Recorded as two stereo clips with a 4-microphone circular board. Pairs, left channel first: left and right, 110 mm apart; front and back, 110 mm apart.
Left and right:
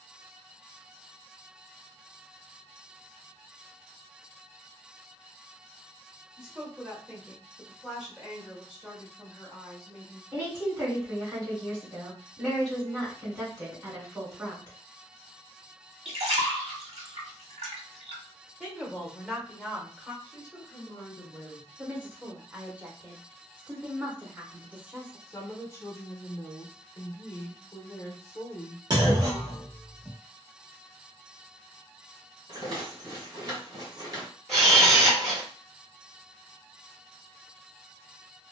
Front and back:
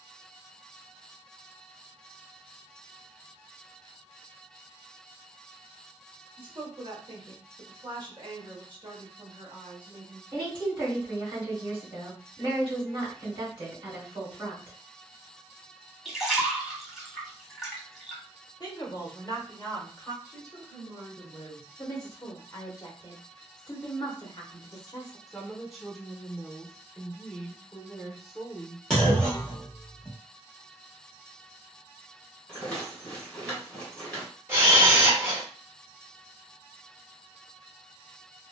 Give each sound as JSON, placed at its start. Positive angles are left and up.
{"t": 6.4, "sound": "a woman speaking", "azimuth_deg": -170, "distance_m": 1.0}
{"t": 10.3, "sound": "a woman speaking", "azimuth_deg": -170, "distance_m": 1.7}
{"t": 16.1, "sound": "a splash", "azimuth_deg": -90, "distance_m": 1.1}
{"t": 18.6, "sound": "a woman speaking", "azimuth_deg": -10, "distance_m": 1.2}
{"t": 20.2, "sound": "a woman speaking", "azimuth_deg": 40, "distance_m": 0.9}
{"t": 21.8, "sound": "a woman speaking", "azimuth_deg": -25, "distance_m": 0.9}
{"t": 25.3, "sound": "a woman speaking", "azimuth_deg": 90, "distance_m": 0.8}
{"t": 28.9, "sound": "a clunk", "azimuth_deg": -80, "distance_m": 1.0}
{"t": 32.5, "sound": "a rattle", "azimuth_deg": -70, "distance_m": 1.8}
{"t": 34.5, "sound": "a camera shutter", "azimuth_deg": 170, "distance_m": 1.4}